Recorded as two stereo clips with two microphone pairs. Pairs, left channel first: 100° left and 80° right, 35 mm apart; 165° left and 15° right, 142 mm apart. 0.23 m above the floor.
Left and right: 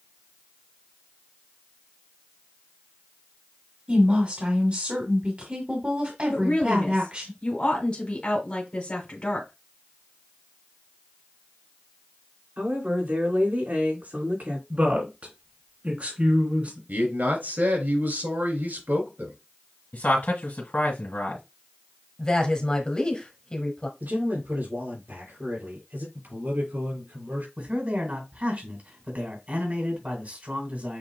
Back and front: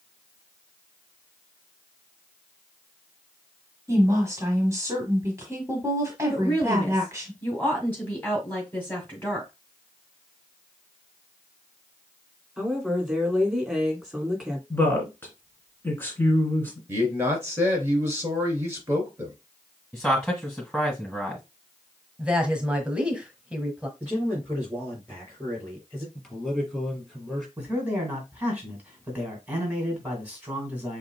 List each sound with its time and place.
3.9 s a woman speaking: 70° right, 1.2 m
6.3 s a woman speaking: 95° left, 1.6 m
12.6 s a woman speaking: 105° right, 2.5 m
14.7 s a woman speaking: 120° right, 2.5 m
16.9 s a man speaking: 85° right, 3 m
19.9 s a man speaking: 80° left, 1.9 m
22.2 s a woman speaking: 65° left, 1.3 m
24.0 s a man speaking: 95° right, 4 m
26.1 s a man speaking: 105° right, 4 m
27.6 s a man speaking: 90° right, 2.5 m